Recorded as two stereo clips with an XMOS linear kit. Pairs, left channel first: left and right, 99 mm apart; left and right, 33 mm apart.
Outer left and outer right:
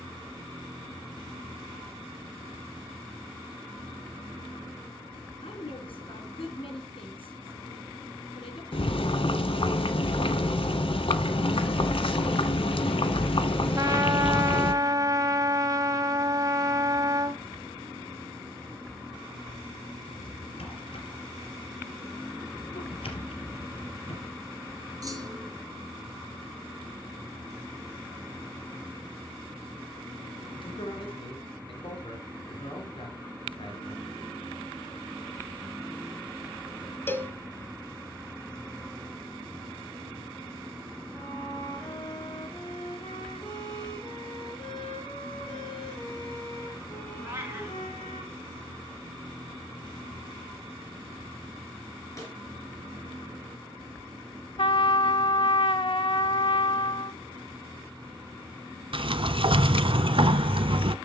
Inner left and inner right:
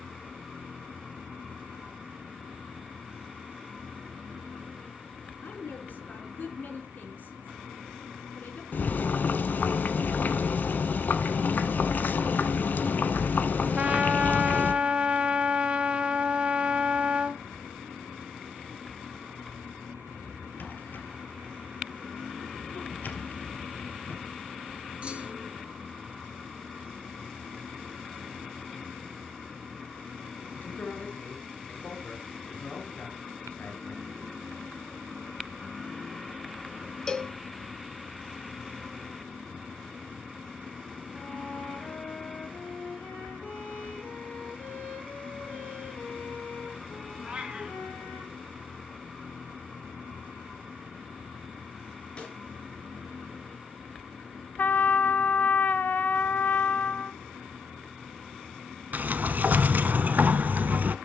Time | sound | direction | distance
5.4 | a woman speaking | 65° left (ahead or behind) | 3.5 m
8.7 | boiling | 65° left (ahead or behind) | 1.1 m
13.7 | a trumpet | 35° right (ahead or behind) | 1.0 m
20.0 | a drawer | 75° left (ahead or behind) | 3 m
25.0 | a clunk | 40° right (ahead or behind) | 1.3 m
30.5 | a man speaking | 60° left (ahead or behind) | 5 m
37.1 | a cowbell | 20° left (ahead or behind) | 0.8 m
41.1 | a violin | 50° left (ahead or behind) | 4 m
47.2 | a cat meowing | 25° right (ahead or behind) | 2.5 m
52.2 | a snare drum | 35° left (ahead or behind) | 5 m
54.6 | a trumpet | 60° left (ahead or behind) | 0.7 m
58.9 | a sliding door | 65° right (ahead or behind) | 0.5 m